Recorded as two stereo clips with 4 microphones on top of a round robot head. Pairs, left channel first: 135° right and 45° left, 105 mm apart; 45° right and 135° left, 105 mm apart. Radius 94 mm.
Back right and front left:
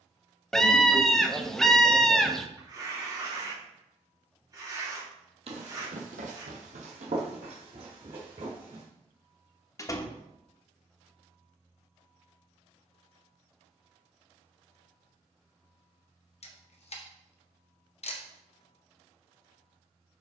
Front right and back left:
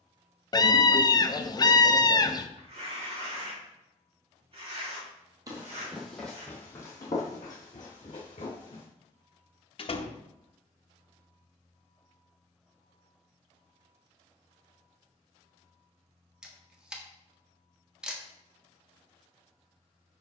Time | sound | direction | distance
0.5 | a scream | 50° right | 1.0 m
2.6 | tearing paper | 100° left | 3 m
5.5 | running footsteps | 75° left | 1.2 m
9.8 | a door slam | 75° right | 0.9 m
16.4 | a camera shutter | 145° right | 1.5 m